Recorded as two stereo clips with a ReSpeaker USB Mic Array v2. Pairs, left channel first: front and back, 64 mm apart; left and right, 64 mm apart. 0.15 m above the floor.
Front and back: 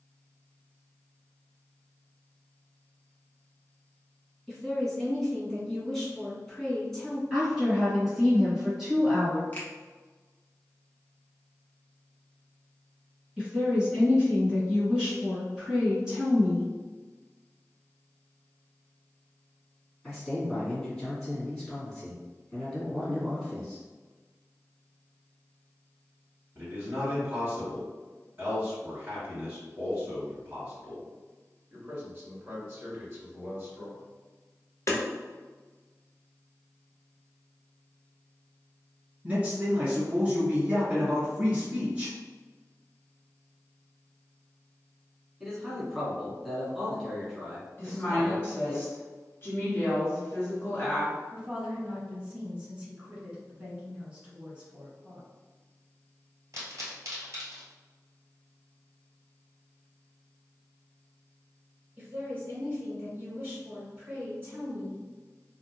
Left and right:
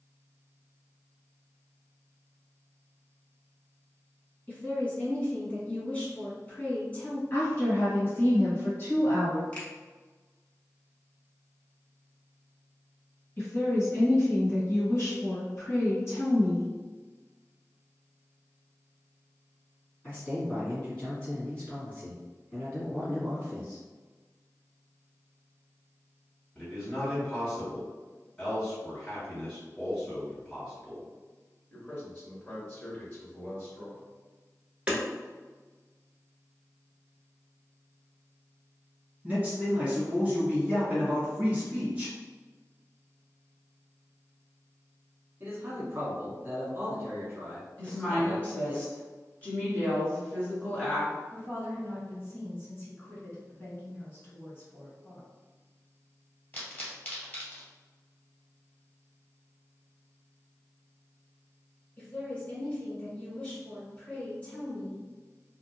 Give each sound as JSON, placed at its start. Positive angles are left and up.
{"t": 4.5, "sound": "a woman speaking", "azimuth_deg": 75, "distance_m": 1.2}
{"t": 7.3, "sound": "a woman speaking", "azimuth_deg": 100, "distance_m": 1.9}
{"t": 9.5, "sound": "a finger snap", "azimuth_deg": 35, "distance_m": 1.0}
{"t": 13.4, "sound": "a woman speaking", "azimuth_deg": 110, "distance_m": 1.7}
{"t": 20.0, "sound": "a man speaking", "azimuth_deg": 80, "distance_m": 1.7}
{"t": 26.6, "sound": "a man speaking", "azimuth_deg": 160, "distance_m": 1.8}
{"t": 31.7, "sound": "a man speaking", "azimuth_deg": 155, "distance_m": 1.9}
{"t": 34.9, "sound": "hammering", "azimuth_deg": -20, "distance_m": 0.9}
{"t": 39.2, "sound": "a man speaking", "azimuth_deg": -140, "distance_m": 1.9}
{"t": 45.4, "sound": "a man speaking", "azimuth_deg": -95, "distance_m": 1.4}
{"t": 47.8, "sound": "a woman speaking", "azimuth_deg": 30, "distance_m": 1.8}
{"t": 51.3, "sound": "a woman speaking", "azimuth_deg": 120, "distance_m": 1.3}
{"t": 56.5, "sound": "a pop", "azimuth_deg": 150, "distance_m": 1.5}
{"t": 62.0, "sound": "a woman speaking", "azimuth_deg": 140, "distance_m": 1.9}